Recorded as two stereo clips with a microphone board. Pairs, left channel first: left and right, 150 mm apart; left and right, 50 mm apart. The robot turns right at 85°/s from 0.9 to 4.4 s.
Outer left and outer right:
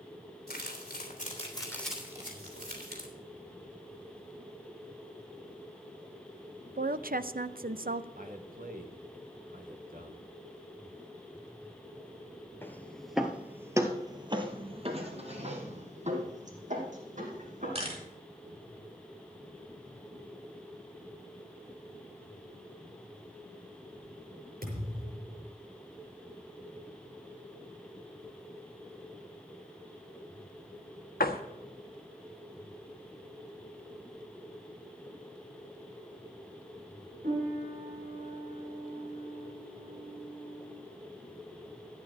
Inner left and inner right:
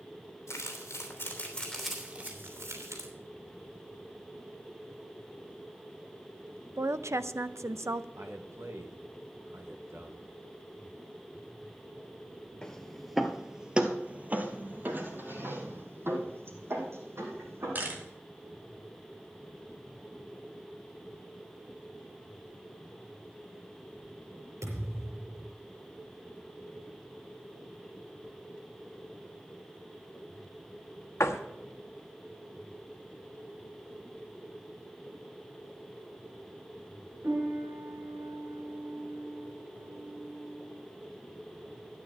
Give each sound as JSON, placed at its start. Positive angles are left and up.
{"t": 0.5, "sound": "crumpling", "side_deg": 85, "distance_m": 3.0}
{"t": 6.8, "sound": "a woman speaking", "side_deg": -70, "distance_m": 0.6}
{"t": 8.2, "sound": "a man speaking", "side_deg": -70, "distance_m": 1.6}
{"t": 12.6, "sound": "footsteps", "side_deg": 15, "distance_m": 1.2}
{"t": 17.8, "sound": "a camera shutter", "side_deg": -40, "distance_m": 2.5}
{"t": 24.6, "sound": "a thud", "side_deg": -80, "distance_m": 6.0}
{"t": 31.2, "sound": "a door slam", "side_deg": 75, "distance_m": 1.2}
{"t": 37.2, "sound": "a piano", "side_deg": -85, "distance_m": 5.5}